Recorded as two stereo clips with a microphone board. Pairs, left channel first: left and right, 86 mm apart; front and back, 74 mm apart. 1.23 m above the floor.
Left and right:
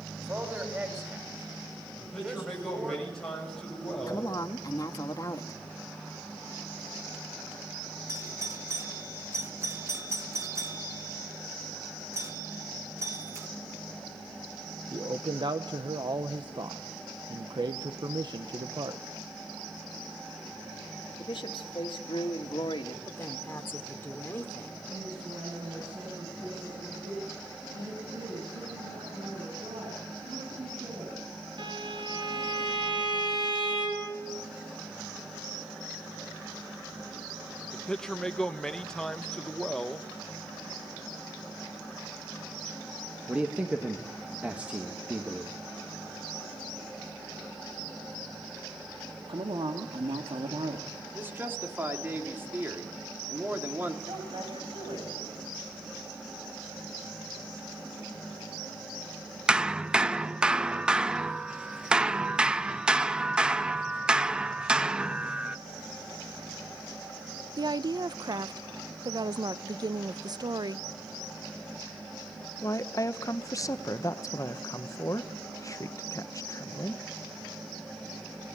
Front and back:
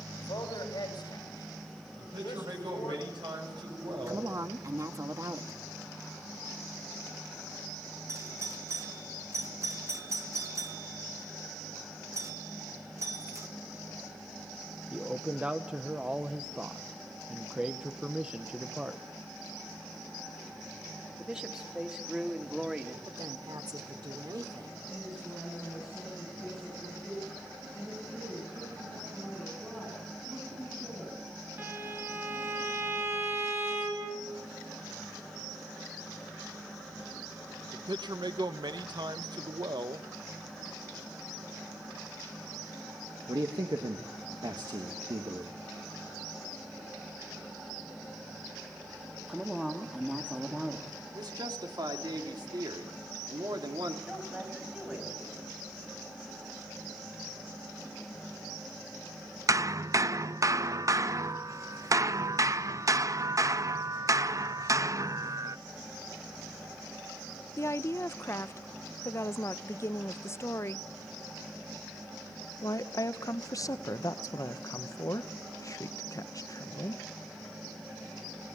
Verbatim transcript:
Folder X. Picture may go many times to the well. Come along, and that's all about it. He opened out to her all his thoughts, and craved her permission to depart. The bishop's face grew in glory, and put them Patsy could do anything. The pitcher may go many times to the well. What do you think of him? Asked he feebly. Come along, and that's all about it. This justified Davy's theory. More than one. The idea of craft, but that is not the beginning of the story. Why, I have come for supper, that's what I have come for, shrieked Catch trembling.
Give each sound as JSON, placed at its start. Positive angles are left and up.
{"t": 0.2, "sound": "a man speaking", "azimuth_deg": -25, "distance_m": 6.5}
{"t": 2.0, "sound": "a man speaking", "azimuth_deg": 170, "distance_m": 7.5}
{"t": 4.1, "sound": "a woman speaking", "azimuth_deg": 135, "distance_m": 1.5}
{"t": 8.1, "sound": "a doorbell", "azimuth_deg": -140, "distance_m": 1.9}
{"t": 14.9, "sound": "a man speaking", "azimuth_deg": -105, "distance_m": 1.1}
{"t": 21.2, "sound": "a man speaking", "azimuth_deg": 100, "distance_m": 2.0}
{"t": 23.1, "sound": "a woman speaking", "azimuth_deg": 155, "distance_m": 3.5}
{"t": 24.9, "sound": "a woman speaking", "azimuth_deg": -95, "distance_m": 9.0}
{"t": 31.6, "sound": "a violin", "azimuth_deg": -115, "distance_m": 5.0}
{"t": 37.7, "sound": "a man speaking", "azimuth_deg": 170, "distance_m": 1.2}
{"t": 43.3, "sound": "a man speaking", "azimuth_deg": -165, "distance_m": 1.6}
{"t": 49.3, "sound": "a woman speaking", "azimuth_deg": -95, "distance_m": 1.9}
{"t": 51.1, "sound": "a man speaking", "azimuth_deg": -155, "distance_m": 2.5}
{"t": 54.0, "sound": "a woman speaking", "azimuth_deg": -105, "distance_m": 8.0}
{"t": 59.5, "sound": "hammering", "azimuth_deg": -165, "distance_m": 0.6}
{"t": 67.6, "sound": "a woman speaking", "azimuth_deg": -55, "distance_m": 0.5}
{"t": 72.6, "sound": "a woman speaking", "azimuth_deg": 40, "distance_m": 0.8}